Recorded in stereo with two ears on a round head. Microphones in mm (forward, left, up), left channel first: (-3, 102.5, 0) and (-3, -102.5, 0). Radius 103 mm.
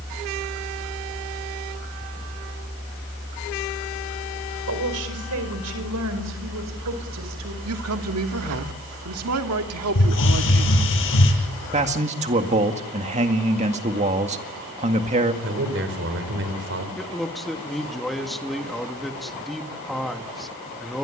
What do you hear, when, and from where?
4.7 s a woman speaking: 65° right (ahead or behind), 5 m; by 7.5 s 80° right, 5.5 m
7.7 s a man speaking: 75° right (ahead or behind), 2 m
9.9 s a hiss: 60° left (ahead or behind), 8.5 m
11.7 s a man speaking: 30° right (ahead or behind), 1.9 m
15.4 s a man speaking: 55° right (ahead or behind), 4.5 m
17.0 s a man speaking: centre (ahead or behind), 1.9 m